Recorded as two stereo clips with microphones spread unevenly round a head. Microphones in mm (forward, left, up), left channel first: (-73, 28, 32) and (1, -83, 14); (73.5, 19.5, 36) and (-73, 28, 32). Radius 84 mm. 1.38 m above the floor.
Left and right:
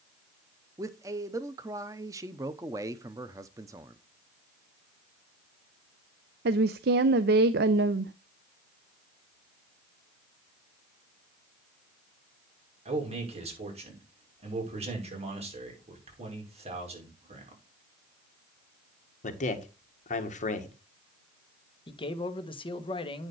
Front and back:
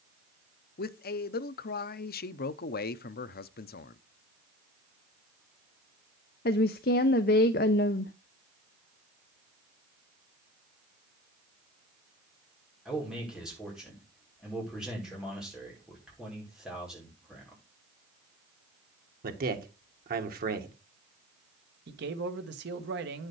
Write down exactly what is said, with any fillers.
With a little cry, she broke away from her husband's arm. As we scan the vague unknown. I will make his fortune, and will present your monastery with twenty thousand crowns. But Dick, I'm afraid. He gave over the sealed writing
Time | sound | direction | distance
0.8 | a man speaking | 10° left | 0.7 m
6.5 | a woman speaking | 40° right | 0.6 m
12.8 | a man speaking | 100° right | 5 m
19.2 | a man speaking | 155° left | 1.9 m
21.9 | a man speaking | 175° left | 1.4 m